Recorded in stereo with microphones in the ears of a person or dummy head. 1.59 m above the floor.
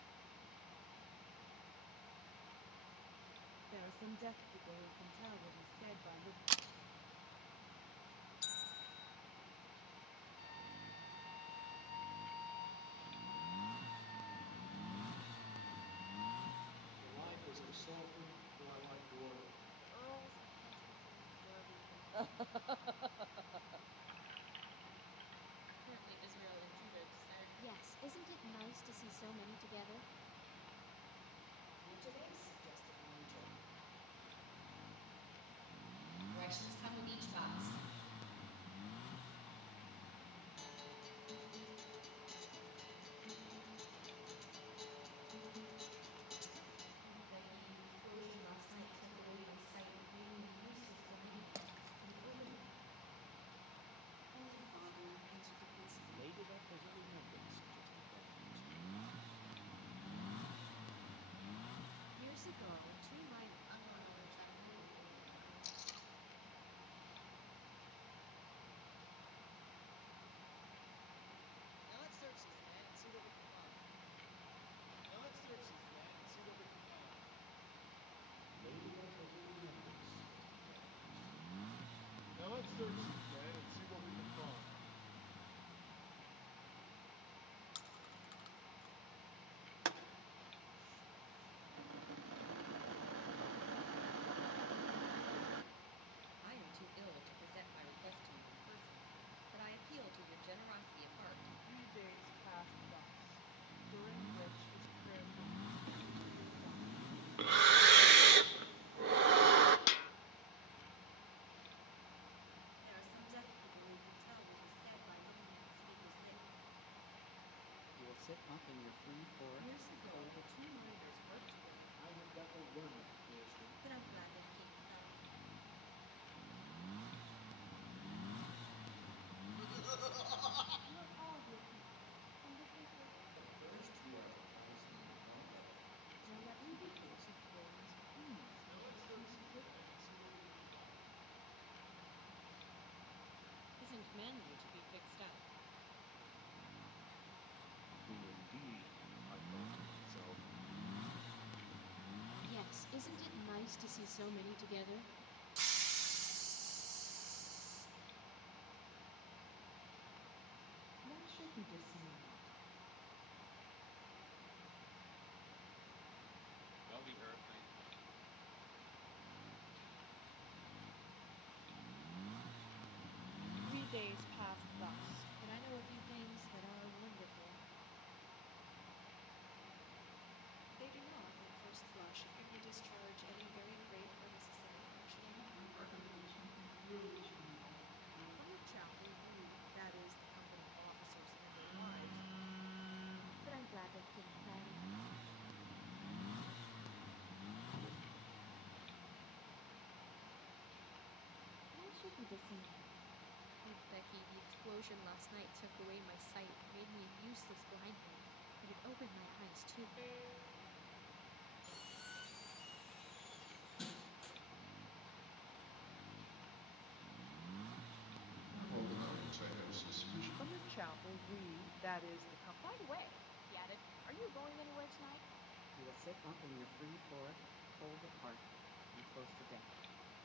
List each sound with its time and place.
3.7 s a woman speaking: 40° right (ahead or behind), 0.7 m
6.5 s a camera shutter: 75° right (ahead or behind), 0.6 m
8.4 s a bell: 65° left (ahead or behind), 0.5 m
10.4 s a flute: 40° left (ahead or behind), 4.5 m
17.0 s a man speaking: 25° right (ahead or behind), 5 m
19.8 s a woman speaking: 30° left (ahead or behind), 0.6 m
22.1 s laughter: 20° right (ahead or behind), 0.6 m
24.0 s keys jangling: 40° right (ahead or behind), 2 m
25.9 s a woman speaking: 75° right (ahead or behind), 2 m
27.6 s a woman speaking: 20° left (ahead or behind), 1.0 m
31.8 s a woman speaking: 10° left (ahead or behind), 8.5 m
36.3 s a woman speaking: 50° right (ahead or behind), 6 m
40.6 s a guitar: 5° right (ahead or behind), 2 m
47.0 s a woman speaking: 75° right (ahead or behind), 5 m
51.5 s a splash: 20° right (ahead or behind), 1.0 m
54.3 s a woman speaking: 50° right (ahead or behind), 4.5 m
56.1 s a man speaking: 30° right (ahead or behind), 0.8 m
62.2 s a woman speaking: 85° right, 1.4 m
63.6 s a man speaking: 80° right, 9.5 m
65.6 s tape being pulled: 40° left (ahead or behind), 5 m
71.9 s a man speaking: 55° left (ahead or behind), 1.0 m
75.1 s a man speaking: 40° left (ahead or behind), 3.5 m
78.5 s a man speaking: 45° right (ahead or behind), 5 m
82.4 s a man speaking: 15° right (ahead or behind), 2 m
87.8 s chewing: 25° left (ahead or behind), 1.4 m
89.8 s boiling: 70° right (ahead or behind), 0.9 m
96.4 s a woman speaking: 50° right (ahead or behind), 1.6 m
101.7 s a woman speaking: 45° left (ahead or behind), 1.3 m
105.9 s breathing: 55° right (ahead or behind), 0.9 m
109.9 s a snare drum: 40° left (ahead or behind), 0.5 m
112.8 s a woman speaking: 85° right, 3.5 m
118.0 s a man speaking: 35° left (ahead or behind), 1.3 m
119.6 s a woman speaking: 85° right, 3 m
122.0 s a man speaking: centre (ahead or behind), 2.5 m
123.8 s a woman speaking: 65° right (ahead or behind), 3.5 m
129.5 s laughter: 80° left, 1.5 m
130.9 s a woman speaking: 10° right (ahead or behind), 2.5 m
133.3 s a man speaking: 80° right, 9 m
136.3 s a woman speaking: 15° left (ahead or behind), 2.5 m
138.7 s a man speaking: 65° right (ahead or behind), 7 m
143.8 s a woman speaking: 35° right (ahead or behind), 1.4 m
148.1 s a man speaking: 5° left (ahead or behind), 1.6 m
152.4 s a woman speaking: 70° left (ahead or behind), 1.5 m
155.6 s a hiss: 70° right (ahead or behind), 2.5 m
161.0 s a woman speaking: 10° right (ahead or behind), 2.5 m
166.9 s a man speaking: 10° right (ahead or behind), 2.5 m
173.7 s a woman speaking: 30° right (ahead or behind), 0.8 m
175.4 s a woman speaking: 35° left (ahead or behind), 1.8 m
180.7 s a woman speaking: 35° left (ahead or behind), 3 m
185.5 s a man speaking: 10° right (ahead or behind), 9 m
188.4 s a woman speaking: 60° right (ahead or behind), 1.2 m
191.5 s a phone buzzing: 40° right (ahead or behind), 5.5 m
193.4 s a woman speaking: centre (ahead or behind), 1.5 m
197.7 s a cupboard door: 45° left (ahead or behind), 5.5 m
201.7 s a woman speaking: 10° right (ahead or behind), 1.6 m
203.6 s a woman speaking: 50° right (ahead or behind), 0.7 m
210.0 s a piano: 5° right (ahead or behind), 2 m
211.6 s a squeak: centre (ahead or behind), 0.9 m
218.5 s a man speaking: 65° right (ahead or behind), 6.5 m
220.4 s a woman speaking: 10° left (ahead or behind), 1.0 m
222.6 s a woman speaking: 20° left (ahead or behind), 0.9 m
225.8 s a man speaking: 20° right (ahead or behind), 1.3 m